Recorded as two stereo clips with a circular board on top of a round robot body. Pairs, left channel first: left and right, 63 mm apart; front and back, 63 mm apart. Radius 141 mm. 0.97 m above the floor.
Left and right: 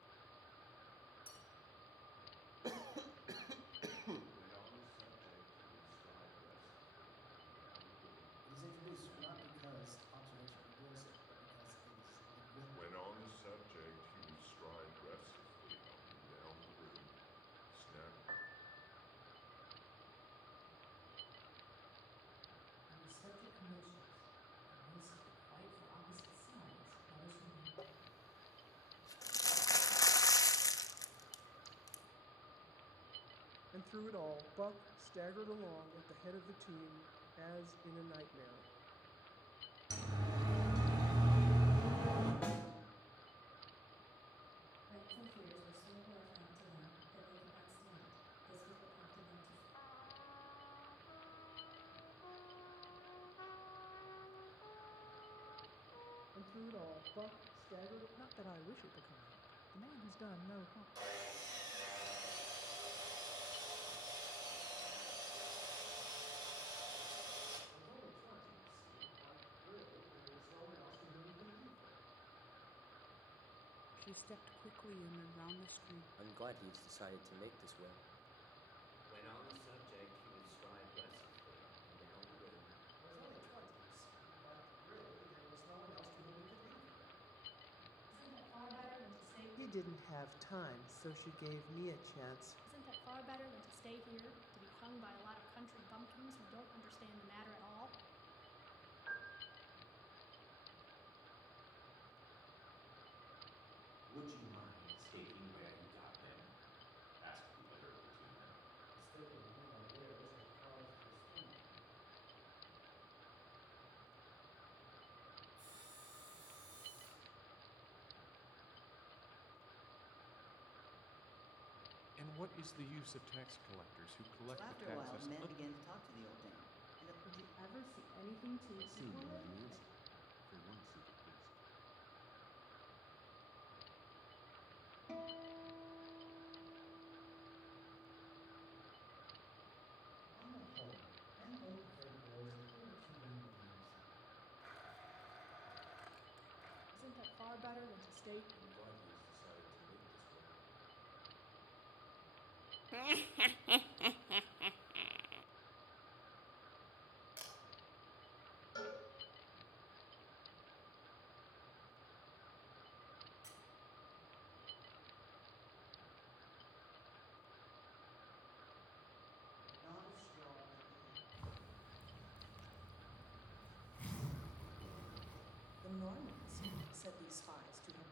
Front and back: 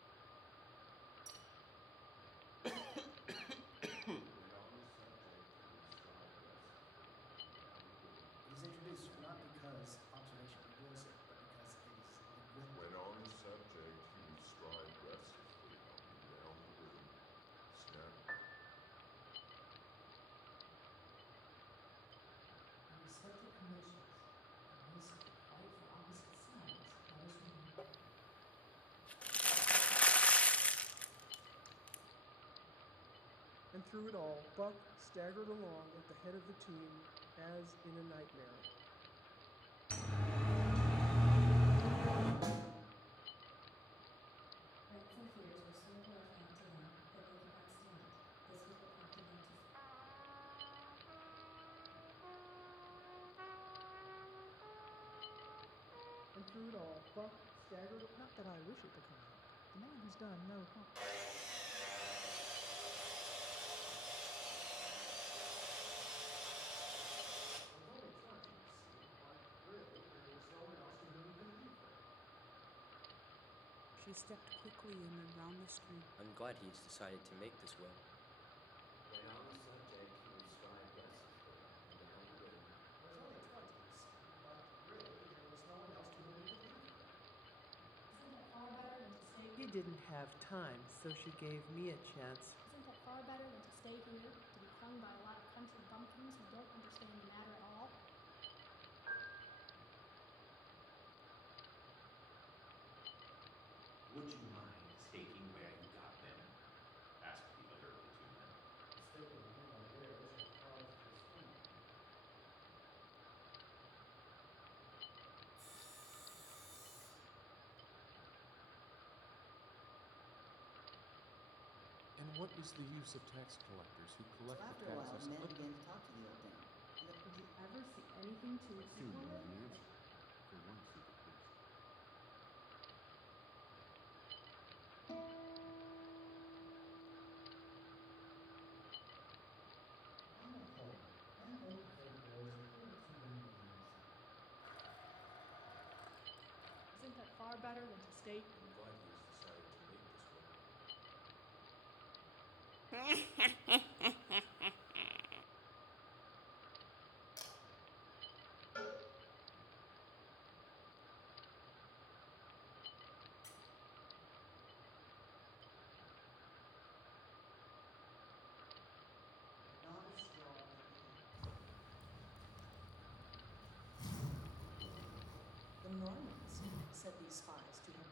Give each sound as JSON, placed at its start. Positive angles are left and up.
{"t": 1.3, "sound": "a bell", "azimuth_deg": 150, "distance_m": 3.5}
{"t": 2.6, "sound": "a cough", "azimuth_deg": -100, "distance_m": 1.3}
{"t": 4.3, "sound": "a man speaking", "azimuth_deg": -145, "distance_m": 3.5}
{"t": 8.4, "sound": "a man speaking", "azimuth_deg": -95, "distance_m": 3.5}
{"t": 12.8, "sound": "a man speaking", "azimuth_deg": 20, "distance_m": 2.5}
{"t": 18.3, "sound": "a piano", "azimuth_deg": -90, "distance_m": 1.8}
{"t": 22.9, "sound": "a woman speaking", "azimuth_deg": -30, "distance_m": 7.5}
{"t": 27.8, "sound": "crumpling", "azimuth_deg": 70, "distance_m": 1.2}
{"t": 33.7, "sound": "a woman speaking", "azimuth_deg": -135, "distance_m": 0.9}
{"t": 39.9, "sound": "a siren", "azimuth_deg": -75, "distance_m": 4.5}
{"t": 42.4, "sound": "a snare drum", "azimuth_deg": 160, "distance_m": 3.5}
{"t": 44.9, "sound": "a woman speaking", "azimuth_deg": -40, "distance_m": 10.0}
{"t": 49.7, "sound": "a trumpet", "azimuth_deg": 115, "distance_m": 0.9}
{"t": 56.4, "sound": "a woman speaking", "azimuth_deg": -115, "distance_m": 1.1}
{"t": 58.2, "sound": "a woman speaking", "azimuth_deg": 35, "distance_m": 0.6}
{"t": 61.0, "sound": "sawing", "azimuth_deg": -105, "distance_m": 6.5}
{"t": 67.7, "sound": "a man speaking", "azimuth_deg": -80, "distance_m": 4.0}
{"t": 74.0, "sound": "a woman speaking", "azimuth_deg": 140, "distance_m": 0.7}
{"t": 76.2, "sound": "a man speaking", "azimuth_deg": -85, "distance_m": 0.9}
{"t": 79.1, "sound": "a man speaking", "azimuth_deg": 0, "distance_m": 5.0}
{"t": 83.0, "sound": "a man speaking", "azimuth_deg": -135, "distance_m": 5.0}
{"t": 88.1, "sound": "a woman speaking", "azimuth_deg": -10, "distance_m": 9.5}
{"t": 89.6, "sound": "a woman speaking", "azimuth_deg": 55, "distance_m": 1.0}
{"t": 92.7, "sound": "a woman speaking", "azimuth_deg": 0, "distance_m": 2.0}
{"t": 99.1, "sound": "a piano", "azimuth_deg": -165, "distance_m": 3.0}
{"t": 104.1, "sound": "a man speaking", "azimuth_deg": -105, "distance_m": 3.5}
{"t": 109.0, "sound": "a man speaking", "azimuth_deg": -75, "distance_m": 5.0}
{"t": 115.6, "sound": "sawing", "azimuth_deg": -95, "distance_m": 5.5}
{"t": 122.2, "sound": "a man speaking", "azimuth_deg": 165, "distance_m": 0.8}
{"t": 124.5, "sound": "a man speaking", "azimuth_deg": -170, "distance_m": 2.5}
{"t": 127.2, "sound": "a woman speaking", "azimuth_deg": 155, "distance_m": 1.8}
{"t": 128.8, "sound": "a man speaking", "azimuth_deg": -115, "distance_m": 0.9}
{"t": 135.1, "sound": "a guitar", "azimuth_deg": -15, "distance_m": 1.7}
{"t": 140.3, "sound": "a man speaking", "azimuth_deg": 0, "distance_m": 5.5}
{"t": 144.6, "sound": "a blender", "azimuth_deg": -5, "distance_m": 1.0}
{"t": 146.9, "sound": "a woman speaking", "azimuth_deg": -75, "distance_m": 1.8}
{"t": 148.5, "sound": "a man speaking", "azimuth_deg": -95, "distance_m": 4.5}
{"t": 152.9, "sound": "laughter", "azimuth_deg": -140, "distance_m": 0.6}
{"t": 157.4, "sound": "a camera shutter", "azimuth_deg": -30, "distance_m": 3.5}
{"t": 158.8, "sound": "a cowbell", "azimuth_deg": 65, "distance_m": 1.7}
{"t": 163.4, "sound": "a squeak", "azimuth_deg": -45, "distance_m": 1.5}
{"t": 169.7, "sound": "a woman speaking", "azimuth_deg": -45, "distance_m": 8.0}
{"t": 171.3, "sound": "a zipper", "azimuth_deg": 20, "distance_m": 3.5}
{"t": 175.8, "sound": "a woman speaking", "azimuth_deg": -140, "distance_m": 2.5}